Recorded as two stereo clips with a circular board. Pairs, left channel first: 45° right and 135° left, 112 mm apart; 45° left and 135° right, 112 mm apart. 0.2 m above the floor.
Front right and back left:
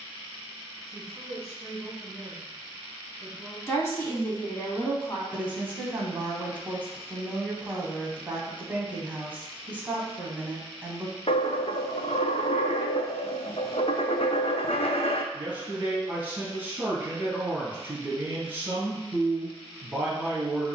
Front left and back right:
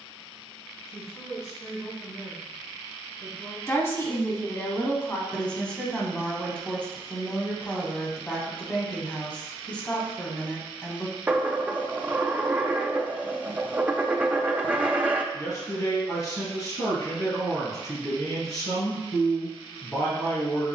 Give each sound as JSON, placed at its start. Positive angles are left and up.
{"t": 0.9, "sound": "a woman speaking", "azimuth_deg": 65, "distance_m": 1.9}
{"t": 3.7, "sound": "a woman speaking", "azimuth_deg": 0, "distance_m": 1.2}
{"t": 5.3, "sound": "a woman speaking", "azimuth_deg": 105, "distance_m": 1.0}
{"t": 11.3, "sound": "a dropped coin", "azimuth_deg": -60, "distance_m": 0.5}
{"t": 15.3, "sound": "a man speaking", "azimuth_deg": 70, "distance_m": 2.0}